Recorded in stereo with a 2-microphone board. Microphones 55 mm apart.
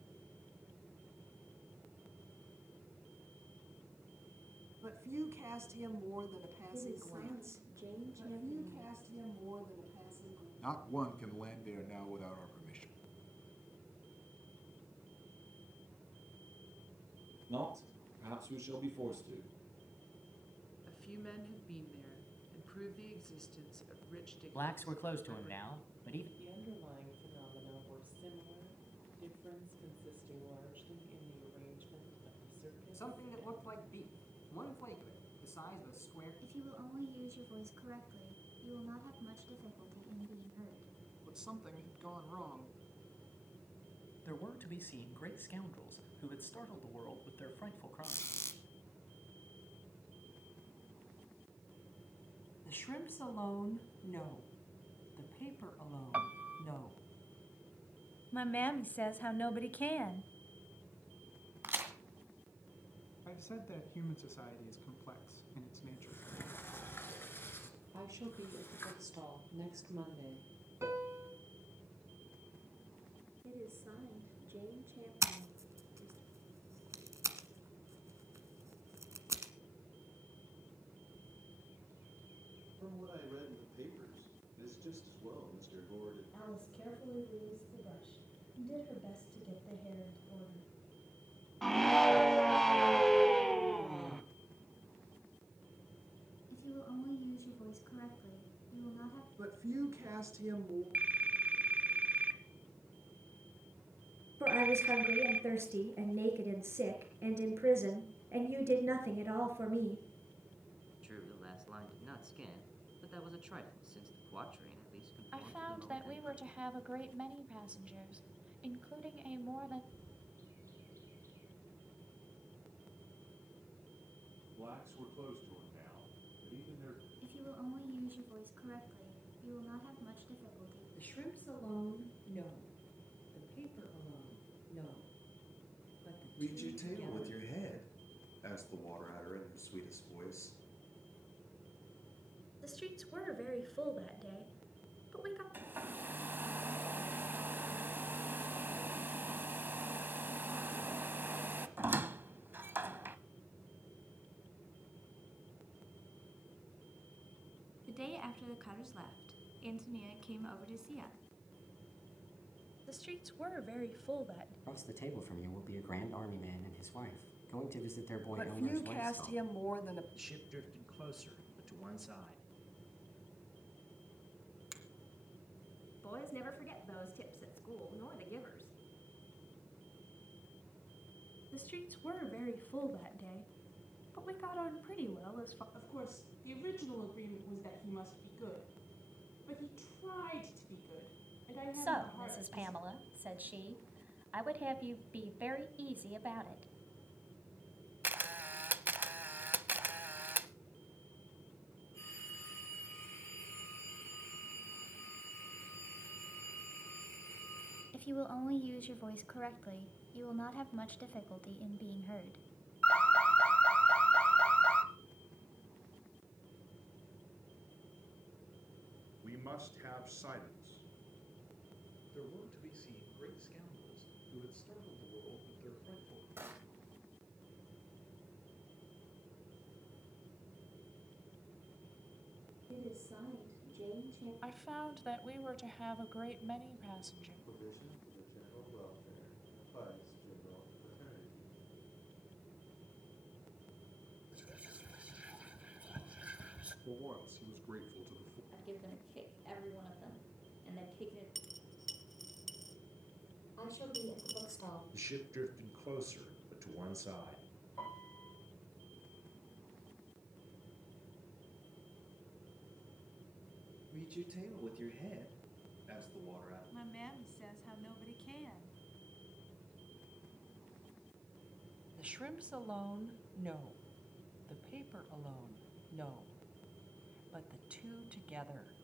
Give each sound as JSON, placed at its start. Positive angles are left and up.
{"t": 4.8, "sound": "a woman speaking", "side_deg": -55, "distance_m": 2.5}
{"t": 6.7, "sound": "a woman speaking", "side_deg": -70, "distance_m": 4.0}
{"t": 8.2, "sound": "a woman speaking", "side_deg": -60, "distance_m": 9.5}
{"t": 10.6, "sound": "a man speaking", "side_deg": 15, "distance_m": 2.0}
{"t": 17.5, "sound": "a man speaking", "side_deg": -75, "distance_m": 5.5}
{"t": 20.9, "sound": "a woman speaking", "side_deg": 10, "distance_m": 2.5}
{"t": 24.5, "sound": "a man speaking", "side_deg": 45, "distance_m": 1.4}
{"t": 26.4, "sound": "a woman speaking", "side_deg": -35, "distance_m": 5.5}
{"t": 32.9, "sound": "a man speaking", "side_deg": 55, "distance_m": 2.5}
{"t": 36.4, "sound": "a woman speaking", "side_deg": -60, "distance_m": 3.5}
{"t": 41.2, "sound": "a woman speaking", "side_deg": -15, "distance_m": 2.0}
{"t": 44.2, "sound": "a man speaking", "side_deg": 40, "distance_m": 1.9}
{"t": 48.0, "sound": "a squeak", "side_deg": 55, "distance_m": 1.3}
{"t": 52.6, "sound": "a woman speaking", "side_deg": 40, "distance_m": 2.5}
{"t": 56.1, "sound": "a piano", "side_deg": -30, "distance_m": 0.6}
{"t": 58.3, "sound": "a woman speaking", "side_deg": 35, "distance_m": 1.1}
{"t": 61.6, "sound": "a crack", "side_deg": -45, "distance_m": 2.5}
{"t": 63.2, "sound": "a man speaking", "side_deg": 55, "distance_m": 2.0}
{"t": 65.8, "sound": "a sliding door", "side_deg": 45, "distance_m": 2.5}
{"t": 67.9, "sound": "a woman speaking", "side_deg": -75, "distance_m": 4.5}
{"t": 70.8, "sound": "a piano", "side_deg": -60, "distance_m": 3.0}
{"t": 73.4, "sound": "a woman speaking", "side_deg": -50, "distance_m": 3.5}
{"t": 75.2, "sound": "scissors", "side_deg": -70, "distance_m": 1.5}
{"t": 81.1, "sound": "a bird", "side_deg": -55, "distance_m": 3.0}
{"t": 82.8, "sound": "a man speaking", "side_deg": -80, "distance_m": 8.0}
{"t": 86.3, "sound": "a woman speaking", "side_deg": 15, "distance_m": 7.0}
{"t": 91.6, "sound": "a scream", "side_deg": 5, "distance_m": 1.1}
{"t": 96.5, "sound": "a woman speaking", "side_deg": 60, "distance_m": 4.0}
{"t": 99.4, "sound": "a woman speaking", "side_deg": -65, "distance_m": 3.5}
{"t": 100.9, "sound": "a phone ringing", "side_deg": -30, "distance_m": 1.2}
{"t": 104.4, "sound": "a woman speaking", "side_deg": -55, "distance_m": 4.0}
{"t": 111.0, "sound": "a man speaking", "side_deg": -15, "distance_m": 2.5}
{"t": 115.3, "sound": "a woman speaking", "side_deg": -25, "distance_m": 1.5}
{"t": 119.9, "sound": "a bird", "side_deg": -75, "distance_m": 3.5}
{"t": 124.5, "sound": "a man speaking", "side_deg": -65, "distance_m": 7.5}
{"t": 127.2, "sound": "a woman speaking", "side_deg": -35, "distance_m": 3.5}
{"t": 130.9, "sound": "a woman speaking", "side_deg": 30, "distance_m": 5.5}
{"t": 136.4, "sound": "a man speaking", "side_deg": 65, "distance_m": 4.5}
{"t": 142.6, "sound": "a woman speaking", "side_deg": 5, "distance_m": 3.0}
{"t": 145.5, "sound": "a hair dryer", "side_deg": -40, "distance_m": 1.2}
{"t": 151.8, "sound": "a squeak", "side_deg": -40, "distance_m": 0.7}
{"t": 157.9, "sound": "a woman speaking", "side_deg": -10, "distance_m": 2.0}
{"t": 162.9, "sound": "a woman speaking", "side_deg": -5, "distance_m": 1.1}
{"t": 164.7, "sound": "a man speaking", "side_deg": 55, "distance_m": 2.0}
{"t": 168.4, "sound": "a woman speaking", "side_deg": 35, "distance_m": 1.6}
{"t": 170.1, "sound": "a man speaking", "side_deg": -10, "distance_m": 2.5}
{"t": 174.7, "sound": "a finger snap", "side_deg": -5, "distance_m": 2.5}
{"t": 176.0, "sound": "a woman speaking", "side_deg": 45, "distance_m": 3.0}
{"t": 181.5, "sound": "a woman speaking", "side_deg": 35, "distance_m": 2.0}
{"t": 185.7, "sound": "a woman speaking", "side_deg": 55, "distance_m": 2.5}
{"t": 191.7, "sound": "a woman speaking", "side_deg": -35, "distance_m": 1.5}
{"t": 198.0, "sound": "a camera shutter", "side_deg": -40, "distance_m": 0.5}
{"t": 201.9, "sound": "a phone ringing", "side_deg": 65, "distance_m": 9.5}
{"t": 207.9, "sound": "a woman speaking", "side_deg": 30, "distance_m": 1.0}
{"t": 212.8, "sound": "an alarm", "side_deg": 20, "distance_m": 1.1}
{"t": 219.2, "sound": "a man speaking", "side_deg": -65, "distance_m": 3.5}
{"t": 222.1, "sound": "a man speaking", "side_deg": 20, "distance_m": 4.5}
{"t": 226.4, "sound": "crushing", "side_deg": -50, "distance_m": 5.5}
{"t": 232.7, "sound": "a woman speaking", "side_deg": -70, "distance_m": 5.5}
{"t": 234.4, "sound": "a woman speaking", "side_deg": -5, "distance_m": 1.1}
{"t": 237.5, "sound": "a man speaking", "side_deg": 75, "distance_m": 6.5}
{"t": 244.3, "sound": "whispering", "side_deg": -25, "distance_m": 1.3}
{"t": 246.8, "sound": "a man speaking", "side_deg": -45, "distance_m": 3.0}
{"t": 248.5, "sound": "a woman speaking", "side_deg": -5, "distance_m": 6.0}
{"t": 251.3, "sound": "a dropped coin", "side_deg": 0, "distance_m": 0.9}
{"t": 253.6, "sound": "a woman speaking", "side_deg": 80, "distance_m": 7.0}
{"t": 254.9, "sound": "a man speaking", "side_deg": -70, "distance_m": 3.5}
{"t": 257.8, "sound": "a piano", "side_deg": 65, "distance_m": 4.5}
{"t": 263.9, "sound": "a man speaking", "side_deg": -25, "distance_m": 6.0}
{"t": 266.7, "sound": "a woman speaking", "side_deg": 10, "distance_m": 1.8}
{"t": 272.0, "sound": "a woman speaking", "side_deg": -25, "distance_m": 1.3}